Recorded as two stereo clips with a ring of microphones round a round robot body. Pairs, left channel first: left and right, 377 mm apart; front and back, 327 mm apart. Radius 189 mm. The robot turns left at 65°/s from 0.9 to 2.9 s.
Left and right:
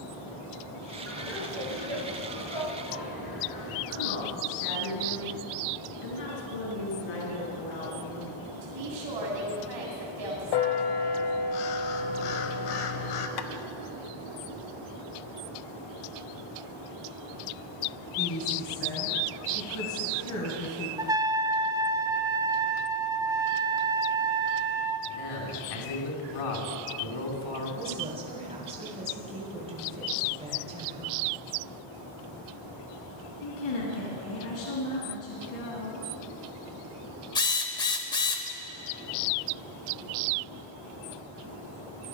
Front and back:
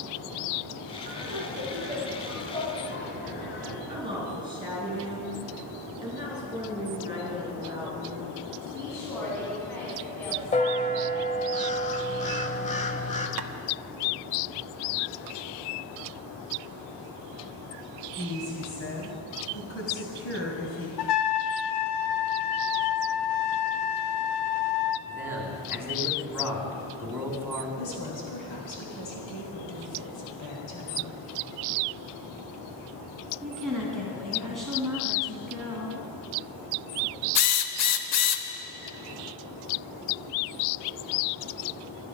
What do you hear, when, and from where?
1.1 s laughter: 175° left, 5 m; by 3.8 s 55° left, 5 m
3.9 s a woman speaking: 105° left, 5 m
8.6 s a woman speaking: 85° right, 2.5 m
10.5 s a bell: 70° left, 1.0 m
13.4 s tapping: 130° left, 0.6 m
18.2 s a woman speaking: 45° left, 2 m
21.0 s a trumpet: 10° right, 0.8 m
25.1 s a man speaking: 100° left, 3 m
27.8 s a woman speaking: 15° right, 2.5 m
33.4 s a woman speaking: 90° left, 3 m
37.4 s a drill: 15° left, 0.8 m